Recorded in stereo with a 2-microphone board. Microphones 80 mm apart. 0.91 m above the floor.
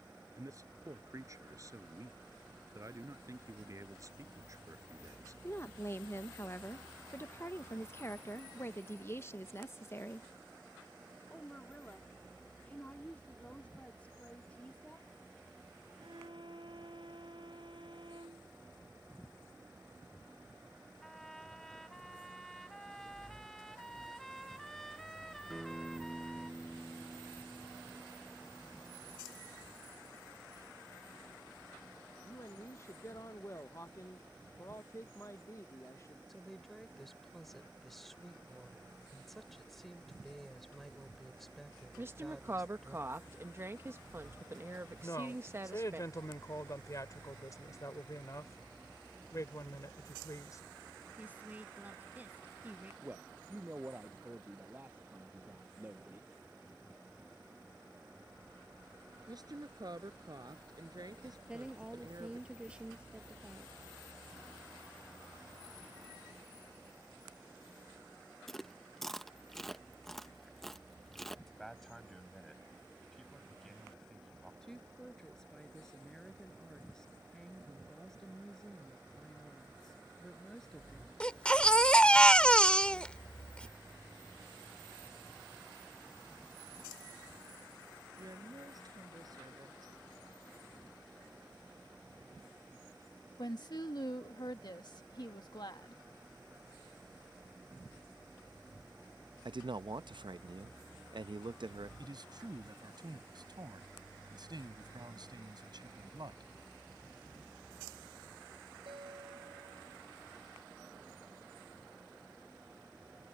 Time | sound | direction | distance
0.3 | a man speaking | 40° right (ahead or behind) | ?
5.4 | a woman speaking | 30° left (ahead or behind) | ?
11.3 | a woman speaking | 20° left (ahead or behind) | ?
16.0 | a violin | 75° right (ahead or behind) | ?
21.0 | a trumpet | 5° left (ahead or behind) | ?
25.5 | a guitar | centre (ahead or behind) | ?
32.2 | a man speaking | 35° left (ahead or behind) | ?
36.3 | a woman speaking | centre (ahead or behind) | ?
42.0 | a woman speaking | 30° right (ahead or behind) | ?
45.0 | a woman speaking | 40° left (ahead or behind) | ?
51.2 | a woman speaking | 20° right (ahead or behind) | ?
53.0 | a man speaking | 25° right (ahead or behind) | ?
59.3 | a woman speaking | 50° right (ahead or behind) | ?
61.5 | a woman speaking | 10° right (ahead or behind) | ?
68.5 | chewing | 5° left (ahead or behind) | ?
71.5 | a man speaking | 5° left (ahead or behind) | ?
74.6 | a woman speaking | 5° left (ahead or behind) | ?
81.2 | a baby crying | 15° left (ahead or behind) | ?
88.2 | a woman speaking | 50° right (ahead or behind) | ?
93.4 | a woman speaking | 55° left (ahead or behind) | ?
99.5 | a man speaking | 65° right (ahead or behind) | ?
102.0 | a man speaking | 55° right (ahead or behind) | ?
108.9 | a guitar | 80° right | ?